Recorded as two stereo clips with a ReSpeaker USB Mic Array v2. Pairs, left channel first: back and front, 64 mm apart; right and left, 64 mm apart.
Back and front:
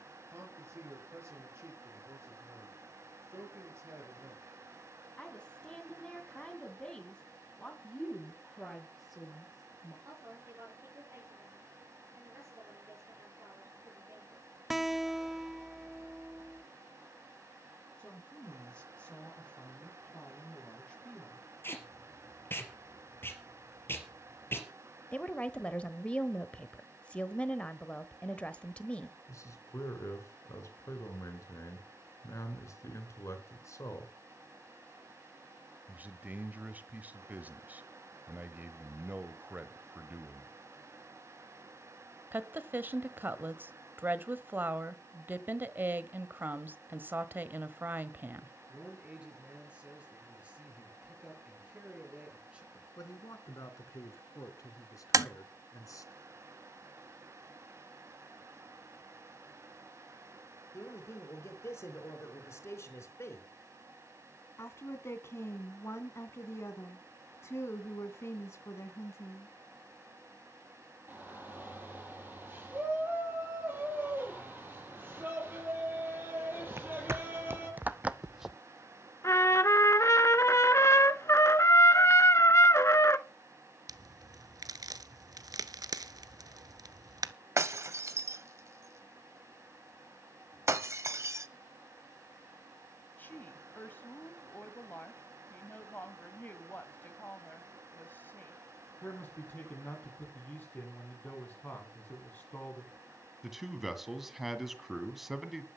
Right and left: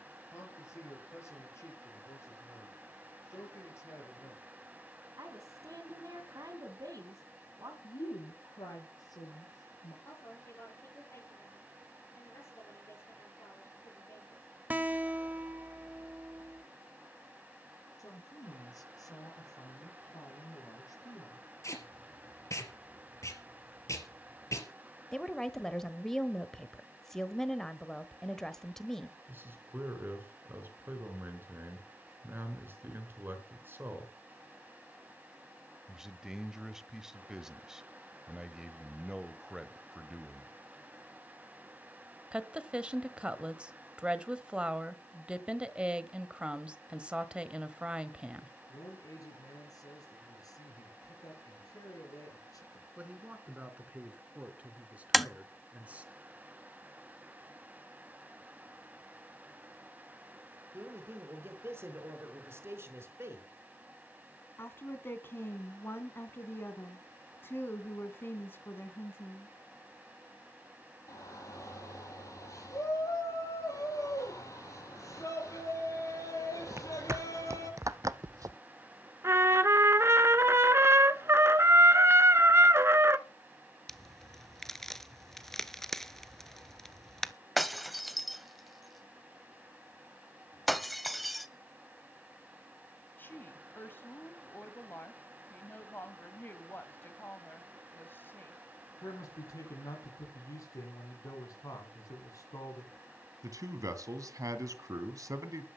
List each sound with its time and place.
0.3 s a man speaking: 45° right, 6 m
5.2 s a woman speaking: 105° left, 2.5 m
7.8 s a woman speaking: 90° right, 7.5 m
10.1 s a woman speaking: 45° right, 9 m
14.7 s a guitar: 80° left, 0.7 m
18.0 s a woman speaking: 105° right, 7 m
21.6 s tape being pulled: 125° right, 3.5 m
25.1 s a woman speaking: 155° right, 1.1 m
29.3 s a man speaking: 145° left, 4 m
35.9 s a man speaking: 15° left, 0.9 m
42.3 s a woman speaking: 25° left, 1.1 m
48.7 s a man speaking: 75° right, 5.5 m
53.0 s a man speaking: 155° left, 2.5 m
55.1 s tapping: straight ahead, 0.6 m
60.7 s a man speaking: 140° left, 3.5 m
64.6 s a woman speaking: 140° right, 2.5 m
71.1 s a shout: 60° right, 8 m
76.7 s footsteps: 45° left, 1.3 m; by 78.6 s 90° left, 0.5 m
79.2 s a trumpet: 135° left, 0.8 m
83.9 s a crack: 5° right, 0.6 m
87.6 s breaking glass: straight ahead, 1.0 m
93.2 s a woman speaking: 135° right, 1.7 m
99.0 s a man speaking: 120° right, 7.5 m
103.4 s a man speaking: 85° left, 2 m